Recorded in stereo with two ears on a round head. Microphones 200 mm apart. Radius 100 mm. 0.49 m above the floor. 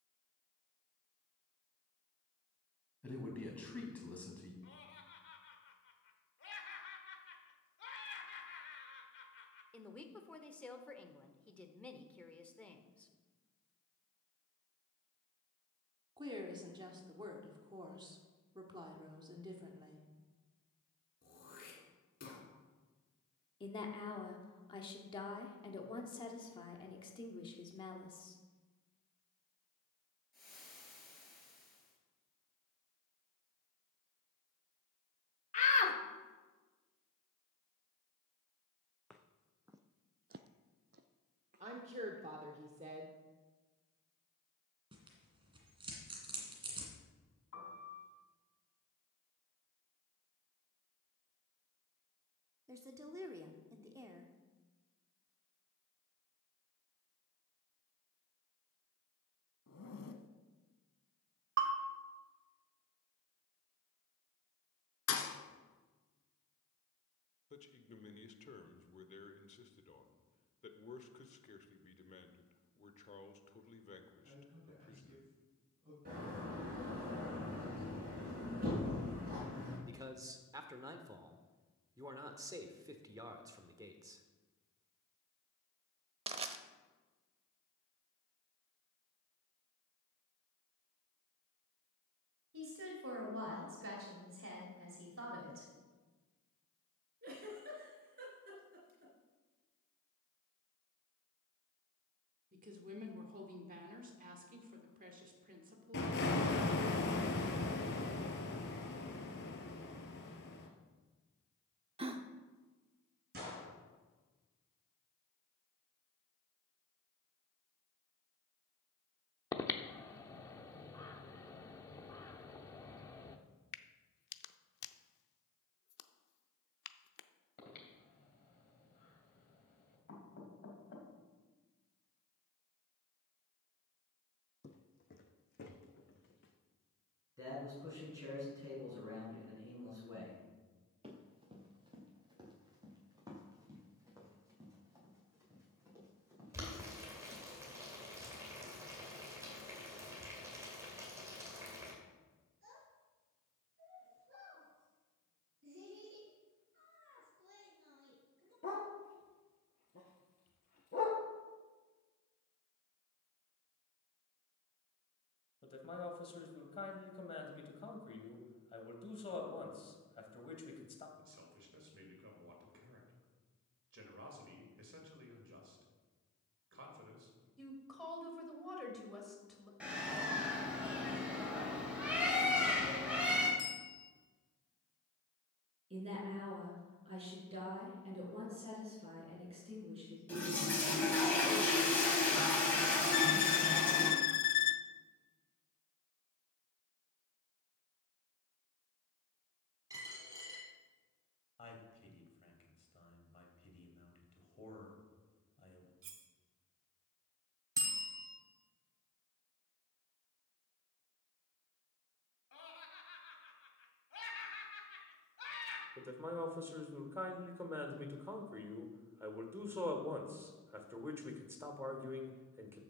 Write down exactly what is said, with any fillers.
And it would be a treat to listen to you. In the week before they sailed for England, he did many curious things. Queer isn't just the word, of course, replied Rose indifferently. In that hour I should die and at once satisfy and extinguish his malice. I'm cured, Father, he said. There's a delirium in the air. Such ignominious terms were there insisted on, that worse could scarcely be demanded, were Charles totally vanquished, a prisoner. Because after nightfall, you are not safe fifty yards from the gates. He stood for a while, scratching his head as he thought of it. Because women were holding banners asking for the precious principle. Dad was pushing chairs and tables around in an aimless way. But if my officers will kindly command me to conquer you, I will do so at once, after which we can stop. Selfishness may become a wanton character. Generosity, essentially unjust. Confidence. You called over the water to us to look. In that hour, I should die and at once satisfy and extinguish his I pitied Frankenstein. My pity amounted to horror. I... But if my officers will kindly command me to conquer you, I will do so at once, after which we can stop arguing and can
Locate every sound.
3.0 s a man speaking: 5° left (ahead or behind), 3 m
4.6 s laughter: 55° left (ahead or behind), 1.9 m
9.7 s a woman speaking: 5° left (ahead or behind), 1.1 m
16.2 s a woman speaking: 20° right (ahead or behind), 1.3 m
21.2 s throat clearing: 45° left (ahead or behind), 3 m
23.6 s a woman speaking: 20° left (ahead or behind), 1.2 m
30.3 s frying: centre (ahead or behind), 3.5 m
35.5 s a shout: 35° left (ahead or behind), 1.0 m
39.1 s footsteps: 5° left (ahead or behind), 1.3 m; by 42.3 s 40° right (ahead or behind), 2 m
41.6 s a woman speaking: 30° right (ahead or behind), 0.9 m
44.9 s tearing paper: 25° right (ahead or behind), 2 m
47.5 s a piano: 60° left (ahead or behind), 5 m
52.7 s a woman speaking: 15° right (ahead or behind), 0.9 m
59.7 s a zipper: 70° left (ahead or behind), 0.9 m
61.6 s a bell: 60° right (ahead or behind), 1.4 m
65.1 s a thud: 80° left, 2 m
67.5 s a man speaking: 35° left (ahead or behind), 1.1 m
74.2 s a man speaking: 25° right (ahead or behind), 4.5 m
76.0 s a door slam: 40° right (ahead or behind), 4.5 m
79.9 s a man speaking: 15° right (ahead or behind), 1.0 m
86.3 s crushing: 25° right (ahead or behind), 0.7 m
92.5 s a woman speaking: 65° right (ahead or behind), 2.5 m
97.2 s a giggle: 45° right (ahead or behind), 3 m
102.5 s a woman speaking: 40° right (ahead or behind), 1.6 m
105.9 s an explosion: 55° left (ahead or behind), 2 m
112.0 s a gasp: 25° right (ahead or behind), 0.7 m
113.3 s a gunshot: 45° right (ahead or behind), 6.5 m
119.5 s breathing: 15° left (ahead or behind), 0.8 m
123.7 s a crack: 50° left (ahead or behind), 0.6 m
127.6 s breathing: 40° left (ahead or behind), 3 m
130.1 s knocking: 50° left (ahead or behind), 3 m
134.6 s footsteps: 30° left (ahead or behind), 1.3 m; by 136.5 s 50° left (ahead or behind), 2.5 m
137.4 s a man speaking: 15° right (ahead or behind), 6 m
141.0 s running footsteps: 25° right (ahead or behind), 3 m; by 147.4 s 10° right (ahead or behind), 6.5 m
146.5 s boiling: 15° right (ahead or behind), 2.5 m
152.6 s a child speaking: 50° right (ahead or behind), 6 m
158.6 s a dog barking: 45° left (ahead or behind), 3 m
165.6 s a man speaking: 25° left (ahead or behind), 2 m
171.2 s a man speaking: 60° right (ahead or behind), 2.5 m
177.6 s a woman speaking: centre (ahead or behind), 2.5 m
179.8 s a bird: 5° right (ahead or behind), 2.5 m
183.6 s a bell: 80° left, 3 m
185.9 s a woman speaking: 30° right (ahead or behind), 5.5 m
190.3 s a toilet flushing: 10° left (ahead or behind), 3 m
193.1 s a violin: 40° left (ahead or behind), 0.8 m
199.9 s a dropped coin: 15° right (ahead or behind), 4 m
201.6 s a man speaking: 30° left (ahead or behind), 2.5 m
206.0 s cutlery clinking: 65° right (ahead or behind), 1.1 m
207.8 s a bell: 15° right (ahead or behind), 3.5 m
212.5 s laughter: 65° left (ahead or behind), 3 m
216.0 s a man speaking: 10° right (ahead or behind), 1.5 m